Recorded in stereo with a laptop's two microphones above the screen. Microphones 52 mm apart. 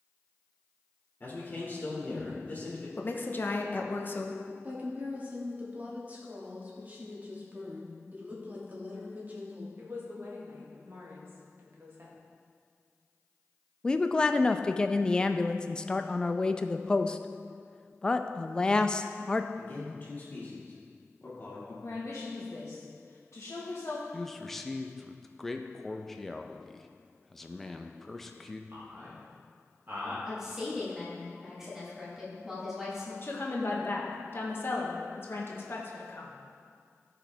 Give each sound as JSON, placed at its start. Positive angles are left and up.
{"t": 1.2, "sound": "a man speaking", "side_deg": 40, "distance_m": 3.0}
{"t": 3.0, "sound": "a woman speaking", "side_deg": 40, "distance_m": 0.8}
{"t": 4.6, "sound": "a woman speaking", "side_deg": -30, "distance_m": 2.0}
{"t": 9.8, "sound": "a woman speaking", "side_deg": -45, "distance_m": 1.5}
{"t": 13.8, "sound": "a woman speaking", "side_deg": 15, "distance_m": 0.5}
{"t": 19.6, "sound": "a man speaking", "side_deg": 35, "distance_m": 1.9}
{"t": 21.8, "sound": "a woman speaking", "side_deg": 65, "distance_m": 1.3}
{"t": 24.1, "sound": "a man speaking", "side_deg": 5, "distance_m": 0.6}
{"t": 28.7, "sound": "a man speaking", "side_deg": -45, "distance_m": 1.2}
{"t": 30.2, "sound": "a woman speaking", "side_deg": -10, "distance_m": 1.8}
{"t": 33.2, "sound": "a woman speaking", "side_deg": 45, "distance_m": 1.2}